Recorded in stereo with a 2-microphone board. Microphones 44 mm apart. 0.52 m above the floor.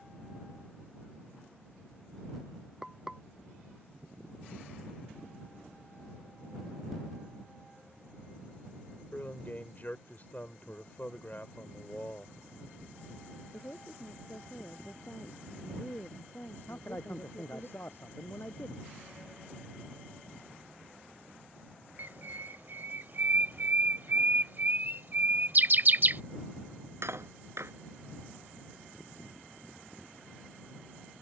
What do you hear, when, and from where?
2.8 s frying: 10° right (ahead or behind)
9.1 s a man speaking: 40° left (ahead or behind)
13.5 s a woman speaking: 50° left (ahead or behind)
16.7 s a man speaking: 55° left (ahead or behind)
22.0 s a bird: 50° right (ahead or behind)
27.0 s cutlery clinking: 75° right (ahead or behind)